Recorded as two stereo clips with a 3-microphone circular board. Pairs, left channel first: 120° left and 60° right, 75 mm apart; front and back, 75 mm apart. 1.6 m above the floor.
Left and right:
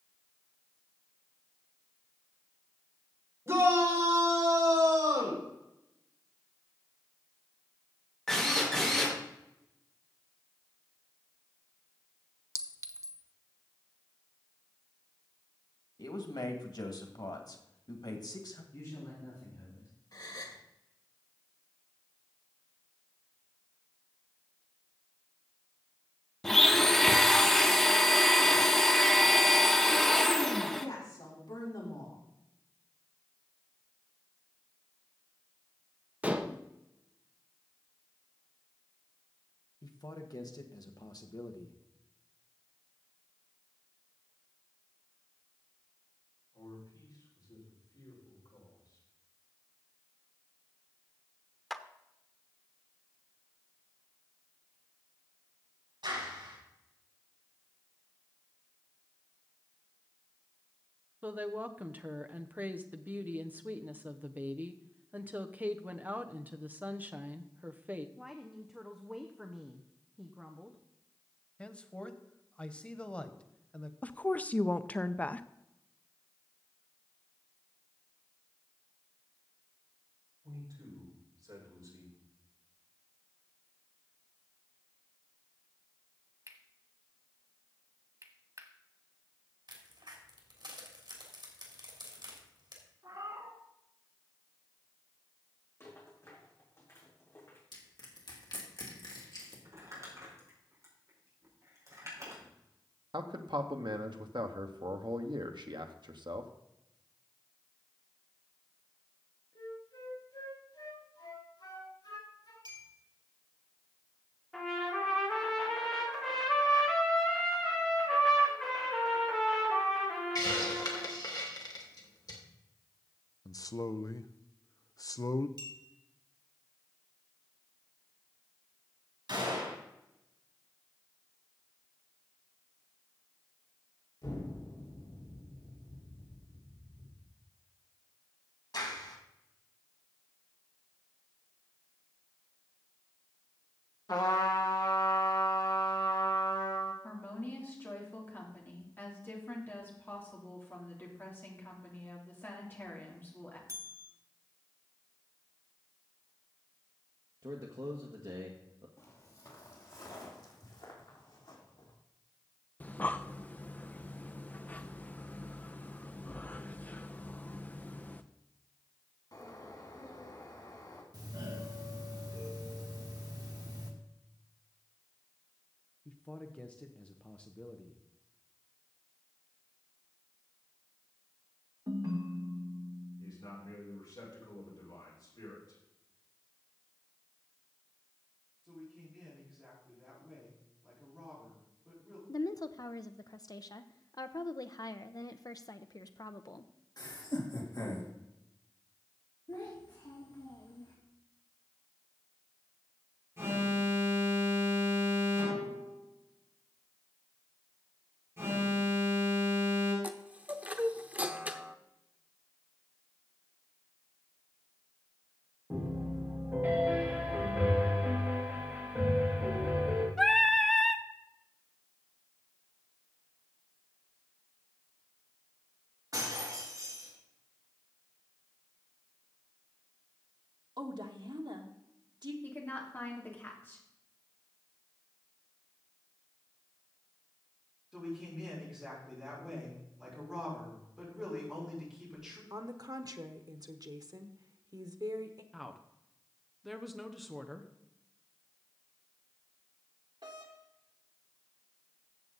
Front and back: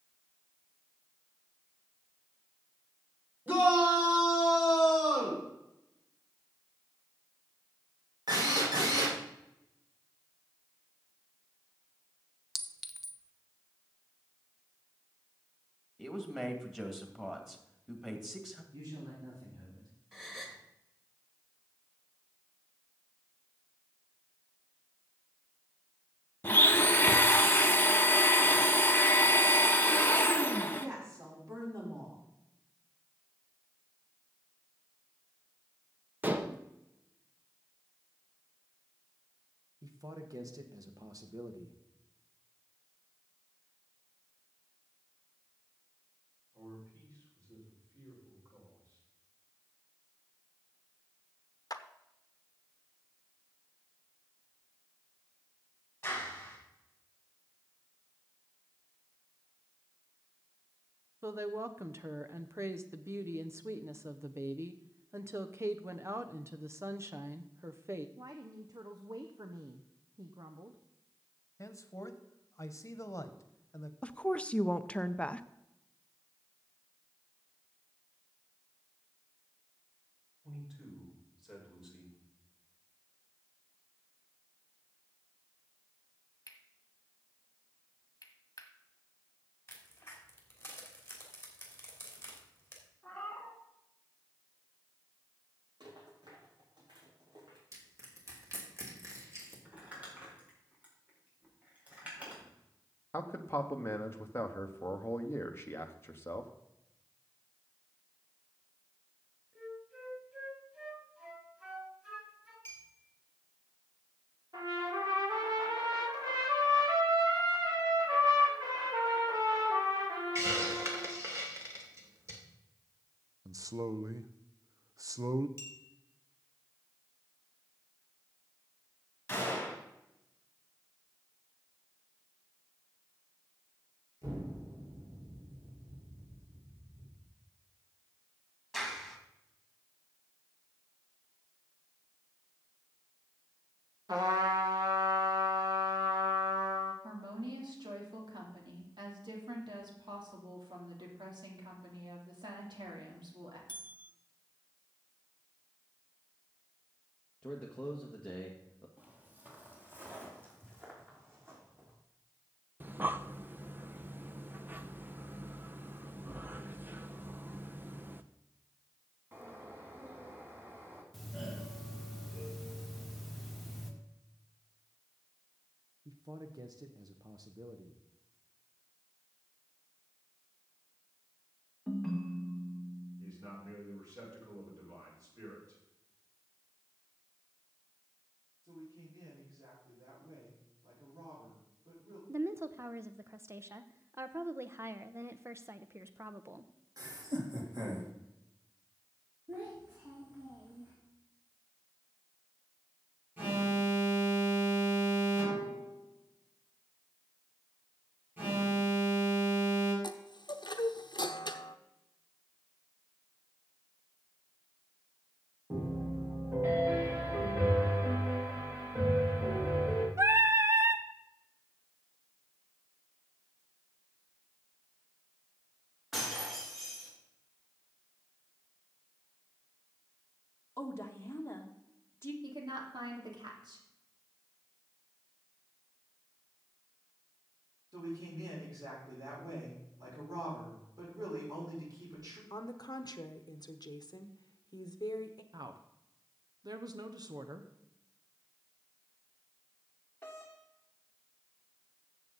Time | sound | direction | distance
3.5 | a shout | 115° right | 5.5 m
8.3 | a drill | 160° right | 4.5 m
12.6 | a clink | 90° right | 0.8 m
16.0 | a man speaking | 95° left | 2 m
18.7 | a man speaking | 160° left | 4 m
20.1 | a gasp | 95° left | 1.9 m
26.4 | a blender | 40° left | 0.9 m
30.7 | a woman speaking | 135° left | 6 m
36.2 | dishes clattering | 125° right | 1.0 m
39.8 | a man speaking | 145° left | 1.5 m
46.5 | a man speaking | 140° left | 6.5 m
51.7 | a clap | 30° left | 0.8 m
56.0 | a clap | 60° right | 5.5 m
61.2 | a woman speaking | 125° right | 0.9 m
68.2 | a woman speaking | 145° right | 0.8 m
71.6 | a man speaking | 45° left | 1.0 m
74.0 | a woman speaking | 65° left | 0.5 m
80.4 | a man speaking | 95° right | 5 m
86.5 | cutlery clinking | 25° right | 1.6 m
89.7 | a crack | 60° right | 3 m
93.0 | a cat meowing | 70° right | 2.5 m
95.8 | a rattle | 175° left | 3.5 m
97.7 | crushing | 135° left | 3 m
99.7 | crumpling | 110° right | 4.5 m
103.1 | a man speaking | 55° right | 1.2 m
109.5 | a flute | 105° left | 4 m
112.7 | a clink | 55° right | 6.5 m
114.5 | a trumpet | 155° right | 4.5 m
120.3 | a hiss | 135° left | 2.5 m
123.5 | a man speaking | 150° left | 0.7 m
125.6 | a clink | 55° right | 2.5 m
129.3 | a gunshot | 60° right | 5 m
134.2 | an explosion | 150° left | 4.5 m
138.7 | a clap | 95° left | 2.5 m
144.1 | a trumpet | 150° left | 1.9 m
147.0 | a woman speaking | straight behind | 3.5 m
153.7 | a bell | 15° right | 1.3 m
157.4 | a man speaking | 75° right | 1.5 m
159.0 | footsteps | 120° left | 2 m
162.8 | breathing | 160° left | 0.6 m
169.3 | a bird | 130° left | 2.5 m
171.1 | a doorbell | 90° right | 2 m
176.1 | a man speaking | 170° right | 0.9 m
181.9 | a ringtone | 85° right | 1.7 m
183.2 | a man speaking | 145° left | 6 m
188.6 | a man speaking | 145° right | 5 m
192.3 | a woman speaking | 135° left | 0.8 m
197.0 | laughter | 150° left | 3.5 m
199.5 | a child speaking | 140° left | 3 m
203.4 | an alarm | 115° right | 4.5 m
210.0 | a chime | 10° left | 0.8 m
215.7 | a piano | 125° right | 3 m
220.2 | singing | 155° right | 0.8 m
226.1 | breaking glass | 90° right | 4.5 m
230.8 | a woman speaking | 55° right | 1.7 m
232.4 | a woman speaking | straight behind | 3 m
237.9 | a man speaking | 145° right | 6 m
242.5 | a woman speaking | 25° right | 1.1 m
245.5 | a woman speaking | 150° right | 0.8 m
250.2 | a doorbell | 60° right | 2.5 m